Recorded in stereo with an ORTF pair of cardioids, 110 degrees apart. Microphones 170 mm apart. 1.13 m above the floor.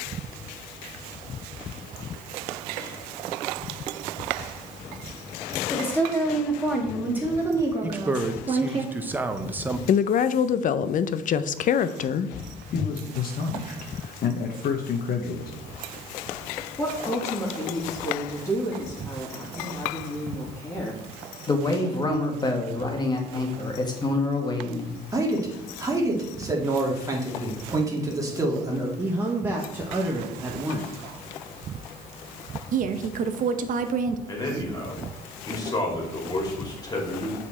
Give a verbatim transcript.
Each bird seems to sound something. In the gradual development of Jeff's character, he was astonished and at first incredulous. What ultimately he's going to do is, I didn't even care. The wave rummer boat riding at anchor, its owner awaiting. Hide it, hide it, said Nora frantically, pointing to the still under. He hung back to utter it at once. Here he could afford to buy brandy. And anyhow, he saw that the horse was tethered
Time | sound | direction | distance
5.7 | a woman speaking | 15° left | 2 m
7.8 | a man speaking | 10° right | 0.8 m
9.9 | a woman speaking | 50° left | 0.5 m
12.7 | a man speaking | 60° left | 1.1 m
16.8 | a woman speaking | 20° left | 2 m
21.5 | a man speaking | 25° left | 1.7 m
25.1 | a man speaking | 20° right | 2.0 m
29.0 | a man speaking | 15° right | 1.0 m
32.7 | a woman speaking | 50° right | 0.9 m
34.3 | a man speaking | 20° left | 2.5 m